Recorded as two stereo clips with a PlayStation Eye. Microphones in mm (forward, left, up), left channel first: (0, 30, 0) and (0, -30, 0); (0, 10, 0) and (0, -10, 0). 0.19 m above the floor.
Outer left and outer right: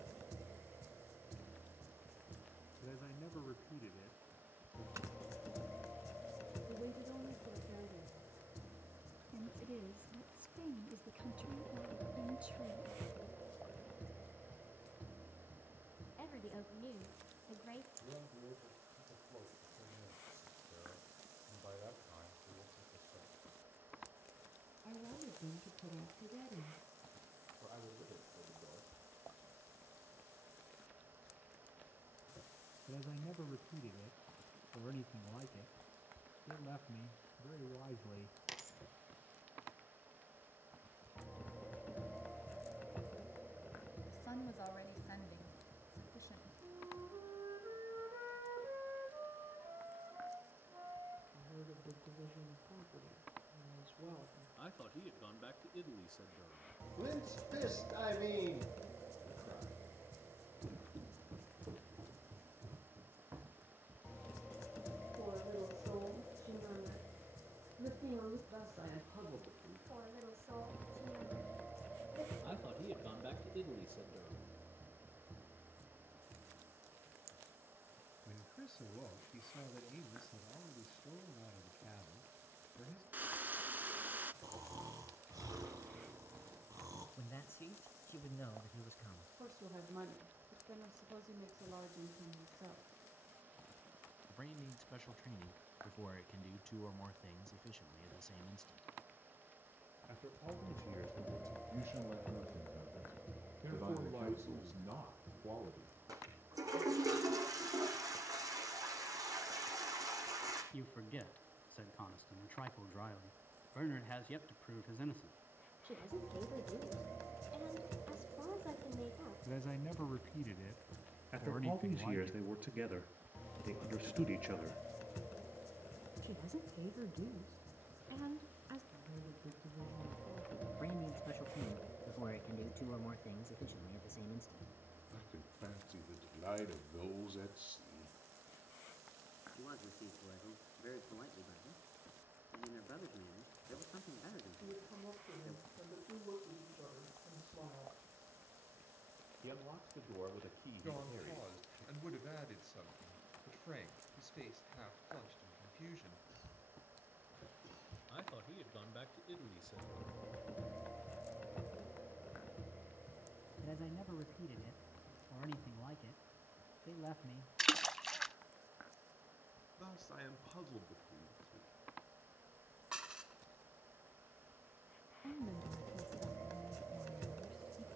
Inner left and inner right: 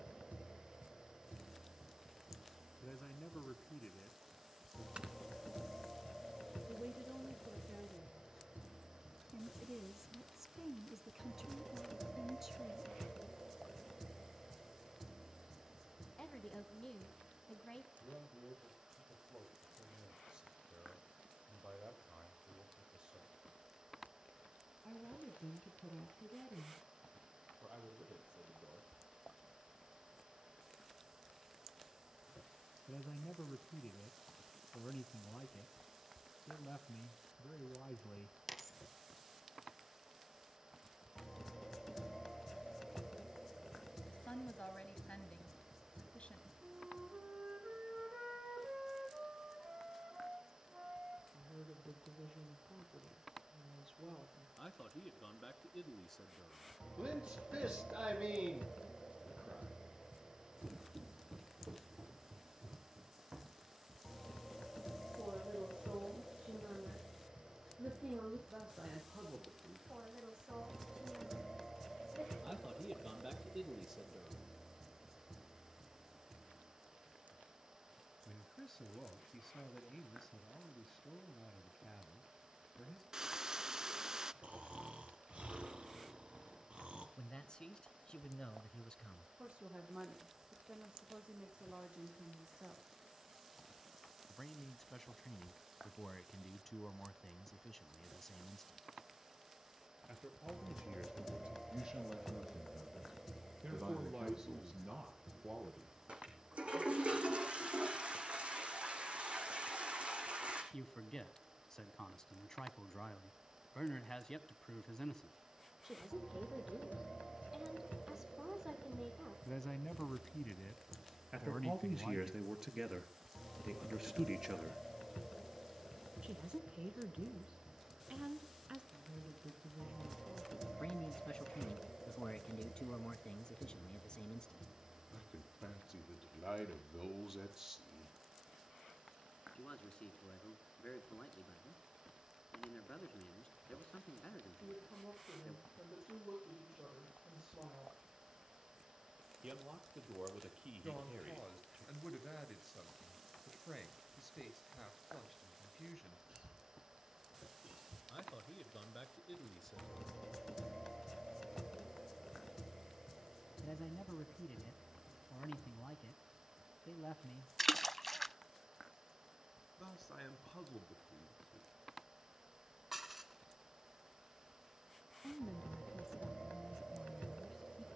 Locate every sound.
2.8 s a man speaking: 35° left (ahead or behind), 2 m
5.0 s snoring: 55° right (ahead or behind), 2.5 m
6.7 s a woman speaking: 55° right (ahead or behind), 3.5 m
9.3 s a woman speaking: 20° right (ahead or behind), 2 m
16.2 s a woman speaking: 25° left (ahead or behind), 1.7 m
18.0 s a man speaking: 45° right (ahead or behind), 7.5 m
24.8 s a woman speaking: 15° right (ahead or behind), 5 m
27.6 s a man speaking: 70° right (ahead or behind), 5.5 m
32.9 s a man speaking: 30° left (ahead or behind), 1.5 m
38.5 s a dropped coin: 5° right (ahead or behind), 1.2 m
44.1 s a woman speaking: 60° left (ahead or behind), 3 m
46.6 s a flute: 75° right (ahead or behind), 9 m
51.3 s a woman speaking: 30° right (ahead or behind), 4 m
54.6 s a man speaking: 10° left (ahead or behind), 2 m
57.0 s a man speaking: 65° right (ahead or behind), 8 m
60.6 s footsteps: 55° right (ahead or behind), 1.0 m; by 64.0 s 45° right (ahead or behind), 3 m
65.2 s a woman speaking: 80° right, 9.5 m
68.5 s a man speaking: 60° right (ahead or behind), 6 m
69.9 s a woman speaking: 50° right (ahead or behind), 9 m
72.4 s a man speaking: 35° right (ahead or behind), 5 m
78.2 s a man speaking: 5° left (ahead or behind), 3 m
83.1 s frying: 30° right (ahead or behind), 0.8 m
84.4 s snoring: 75° right (ahead or behind), 5 m
87.2 s a man speaking: 40° left (ahead or behind), 2 m
89.4 s a woman speaking: 80° right, 7 m
94.3 s a man speaking: 10° left (ahead or behind), 1.1 m
100.1 s a man speaking: 65° right (ahead or behind), 4 m
101.7 s a man speaking: 40° right (ahead or behind), 7.5 m
103.6 s a man speaking: 50° right (ahead or behind), 4.5 m
106.1 s a toilet flushing: 80° right, 5 m
110.7 s a man speaking: 25° left (ahead or behind), 1.4 m
115.8 s a woman speaking: 30° right (ahead or behind), 7 m
119.5 s a man speaking: 15° left (ahead or behind), 1.1 m
121.3 s a man speaking: 25° right (ahead or behind), 4 m
126.2 s a woman speaking: 55° right (ahead or behind), 3 m
128.9 s a woman speaking: 70° right (ahead or behind), 5 m
130.7 s a man speaking: 40° left (ahead or behind), 1.6 m
135.1 s a man speaking: 25° right (ahead or behind), 5 m
139.6 s a man speaking: 50° left (ahead or behind), 2.5 m
144.6 s a woman speaking: 30° right (ahead or behind), 8.5 m
149.4 s a man speaking: 60° right (ahead or behind), 4.5 m
150.8 s a woman speaking: 5° right (ahead or behind), 3.5 m
156.3 s a cough: 65° right (ahead or behind), 5 m
158.1 s a man speaking: 10° left (ahead or behind), 2.5 m
163.6 s a man speaking: 25° left (ahead or behind), 1.5 m
167.6 s a splash: 5° left (ahead or behind), 0.5 m
169.8 s a man speaking: centre (ahead or behind), 3 m
172.9 s dishes clattering: 15° right (ahead or behind), 1.3 m
175.2 s a woman speaking: 5° right (ahead or behind), 1.4 m